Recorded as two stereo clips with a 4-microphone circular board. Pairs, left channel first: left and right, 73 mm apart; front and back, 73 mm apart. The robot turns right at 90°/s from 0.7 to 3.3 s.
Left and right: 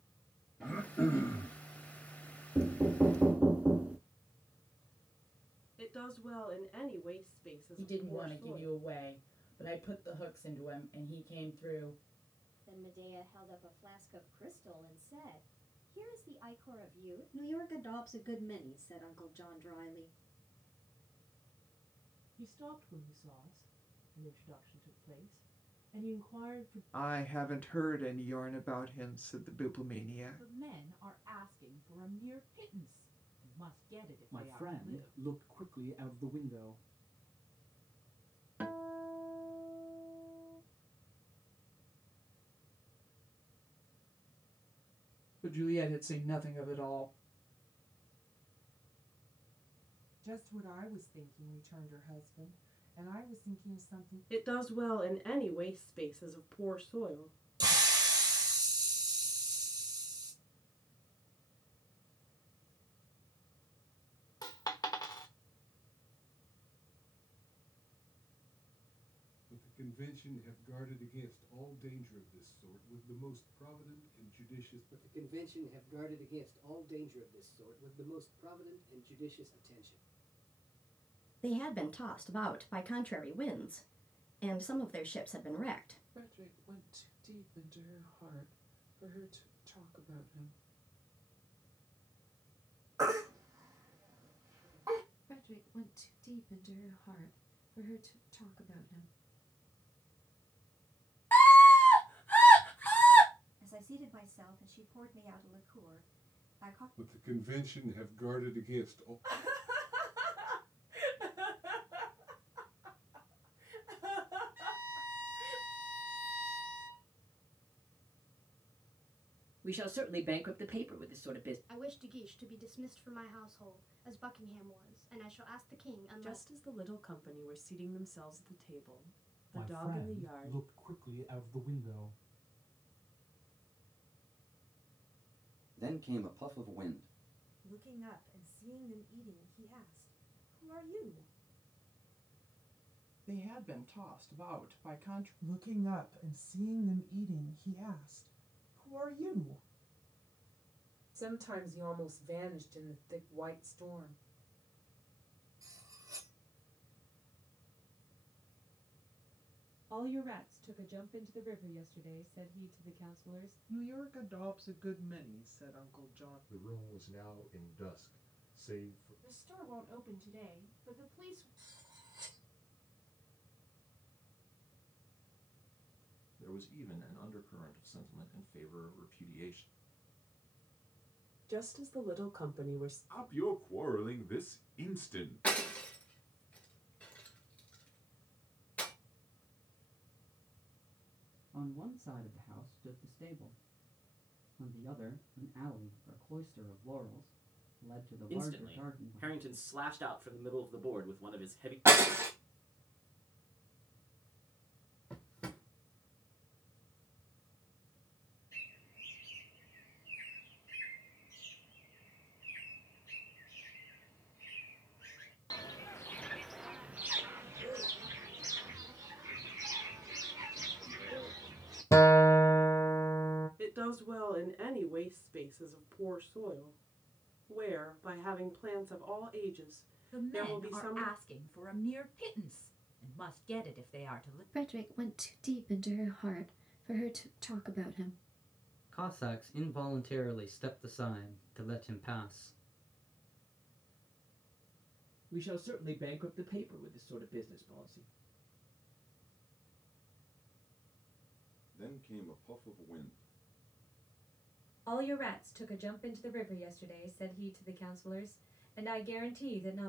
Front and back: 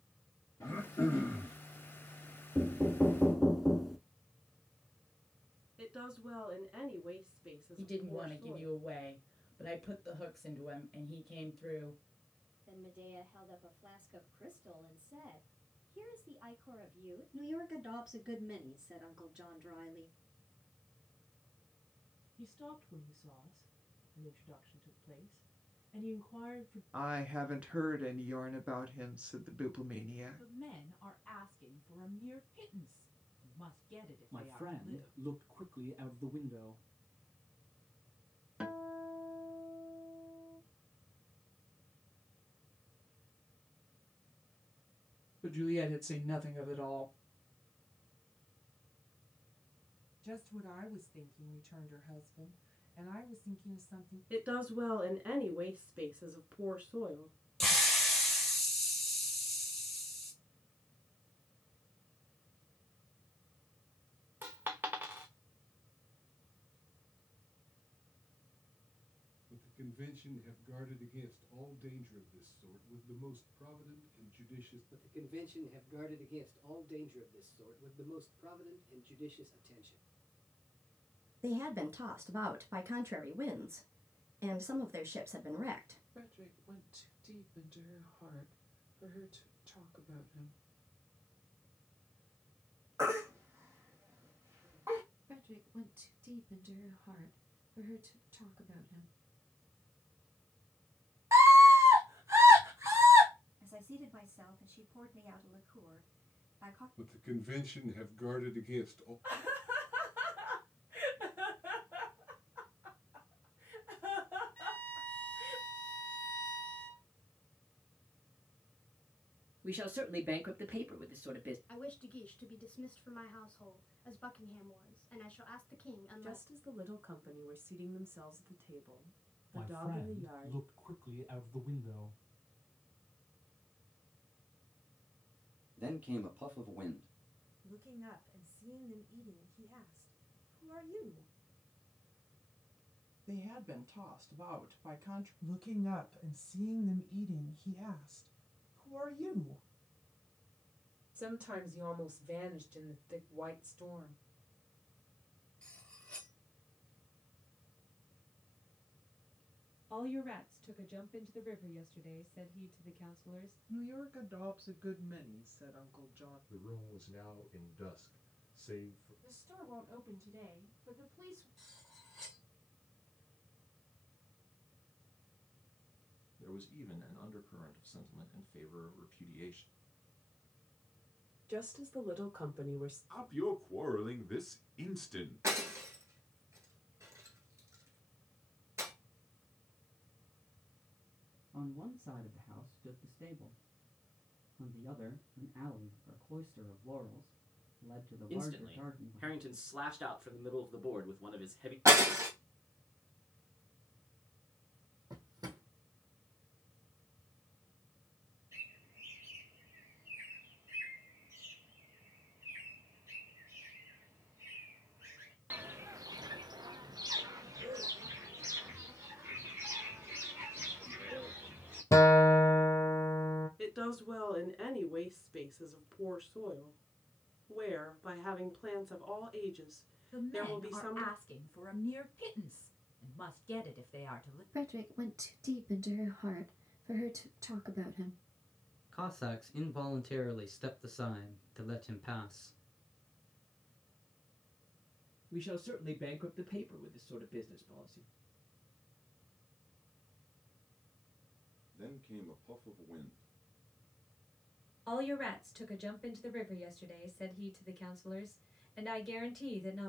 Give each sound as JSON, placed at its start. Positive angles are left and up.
{"t": 0.6, "sound": "throat clearing", "azimuth_deg": 5, "distance_m": 2.5}
{"t": 2.5, "sound": "knocking", "azimuth_deg": -165, "distance_m": 0.8}
{"t": 5.8, "sound": "a woman speaking", "azimuth_deg": 130, "distance_m": 1.4}
{"t": 7.8, "sound": "a woman speaking", "azimuth_deg": 85, "distance_m": 2.0}
{"t": 12.7, "sound": "a woman speaking", "azimuth_deg": -115, "distance_m": 3.0}
{"t": 17.3, "sound": "a woman speaking", "azimuth_deg": 110, "distance_m": 2.5}
{"t": 22.4, "sound": "a woman speaking", "azimuth_deg": -90, "distance_m": 3.0}
{"t": 26.9, "sound": "a woman speaking", "azimuth_deg": 130, "distance_m": 1.1}
{"t": 30.4, "sound": "a woman speaking", "azimuth_deg": -90, "distance_m": 2.5}
{"t": 34.3, "sound": "a man speaking", "azimuth_deg": -130, "distance_m": 3.5}
{"t": 38.6, "sound": "a guitar", "azimuth_deg": -120, "distance_m": 0.9}
{"t": 45.4, "sound": "a woman speaking", "azimuth_deg": 80, "distance_m": 1.6}
{"t": 50.2, "sound": "a woman speaking", "azimuth_deg": -90, "distance_m": 2.5}
{"t": 54.3, "sound": "a woman speaking", "azimuth_deg": 150, "distance_m": 1.5}
{"t": 57.6, "sound": "a hiss", "azimuth_deg": -85, "distance_m": 1.5}
{"t": 64.4, "sound": "a dropped coin", "azimuth_deg": 120, "distance_m": 0.9}
{"t": 69.5, "sound": "a man speaking", "azimuth_deg": 130, "distance_m": 3.0}
{"t": 74.9, "sound": "a man speaking", "azimuth_deg": -115, "distance_m": 3.0}
{"t": 81.4, "sound": "a woman speaking", "azimuth_deg": 150, "distance_m": 1.5}
{"t": 86.2, "sound": "a woman speaking", "azimuth_deg": -105, "distance_m": 3.5}
{"t": 93.0, "sound": "a baby crying", "azimuth_deg": -130, "distance_m": 1.8}
{"t": 95.3, "sound": "a woman speaking", "azimuth_deg": 125, "distance_m": 2.5}
{"t": 101.3, "sound": "a scream", "azimuth_deg": 150, "distance_m": 1.8}
{"t": 103.6, "sound": "a woman speaking", "azimuth_deg": -125, "distance_m": 3.5}
{"t": 107.0, "sound": "a man speaking", "azimuth_deg": -95, "distance_m": 2.5}
{"t": 109.2, "sound": "laughter", "azimuth_deg": -120, "distance_m": 3.0}
{"t": 114.6, "sound": "a violin", "azimuth_deg": -55, "distance_m": 1.3}
{"t": 119.6, "sound": "a man speaking", "azimuth_deg": -130, "distance_m": 1.8}
{"t": 121.7, "sound": "a woman speaking", "azimuth_deg": -30, "distance_m": 1.4}
{"t": 126.2, "sound": "a woman speaking", "azimuth_deg": 175, "distance_m": 1.3}
{"t": 129.5, "sound": "a man speaking", "azimuth_deg": -120, "distance_m": 4.0}
{"t": 135.8, "sound": "a man speaking", "azimuth_deg": -115, "distance_m": 2.5}
{"t": 137.6, "sound": "a woman speaking", "azimuth_deg": -135, "distance_m": 2.5}
{"t": 143.3, "sound": "a woman speaking", "azimuth_deg": -145, "distance_m": 2.5}
{"t": 145.4, "sound": "a woman speaking", "azimuth_deg": -85, "distance_m": 3.5}
{"t": 151.2, "sound": "a woman speaking", "azimuth_deg": -110, "distance_m": 3.0}
{"t": 155.6, "sound": "cutlery clinking", "azimuth_deg": -70, "distance_m": 1.2}
{"t": 159.9, "sound": "a woman speaking", "azimuth_deg": -80, "distance_m": 2.5}
{"t": 163.7, "sound": "a woman speaking", "azimuth_deg": -140, "distance_m": 1.6}
{"t": 166.5, "sound": "a man speaking", "azimuth_deg": 60, "distance_m": 1.5}
{"t": 169.2, "sound": "a woman speaking", "azimuth_deg": -150, "distance_m": 2.5}
{"t": 171.6, "sound": "cutlery clinking", "azimuth_deg": -95, "distance_m": 3.0}
{"t": 176.4, "sound": "a man speaking", "azimuth_deg": 60, "distance_m": 1.9}
{"t": 181.5, "sound": "a woman speaking", "azimuth_deg": -115, "distance_m": 3.5}
{"t": 183.1, "sound": "a man speaking", "azimuth_deg": 80, "distance_m": 1.2}
{"t": 185.4, "sound": "breaking glass", "azimuth_deg": 155, "distance_m": 1.3}
{"t": 191.5, "sound": "a man speaking", "azimuth_deg": -140, "distance_m": 2.5}
{"t": 198.3, "sound": "a man speaking", "azimuth_deg": -115, "distance_m": 1.8}
{"t": 201.8, "sound": "breaking glass", "azimuth_deg": -140, "distance_m": 2.5}
{"t": 205.1, "sound": "a drawer", "azimuth_deg": 165, "distance_m": 1.5}
{"t": 208.5, "sound": "a bird", "azimuth_deg": 130, "distance_m": 2.0}
{"t": 215.5, "sound": "footsteps", "azimuth_deg": 115, "distance_m": 0.6}
{"t": 221.9, "sound": "a guitar", "azimuth_deg": 45, "distance_m": 0.8}
{"t": 223.6, "sound": "a woman speaking", "azimuth_deg": -95, "distance_m": 1.3}
{"t": 230.1, "sound": "a woman speaking", "azimuth_deg": 35, "distance_m": 1.1}
{"t": 234.5, "sound": "a woman speaking", "azimuth_deg": -175, "distance_m": 1.7}
{"t": 238.9, "sound": "a man speaking", "azimuth_deg": 65, "distance_m": 1.3}
{"t": 245.3, "sound": "a man speaking", "azimuth_deg": -85, "distance_m": 3.0}
{"t": 251.7, "sound": "a man speaking", "azimuth_deg": 115, "distance_m": 1.9}
{"t": 254.9, "sound": "a woman speaking", "azimuth_deg": 85, "distance_m": 2.5}